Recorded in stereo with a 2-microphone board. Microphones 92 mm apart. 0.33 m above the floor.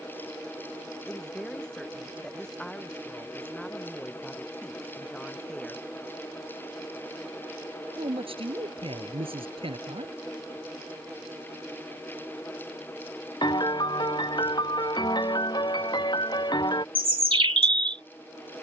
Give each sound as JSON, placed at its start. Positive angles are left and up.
{"t": 1.1, "sound": "a woman speaking", "side_deg": 5}
{"t": 8.0, "sound": "a man speaking", "side_deg": -75}
{"t": 13.4, "sound": "a piano", "side_deg": 50}
{"t": 16.9, "sound": "a bird", "side_deg": -65}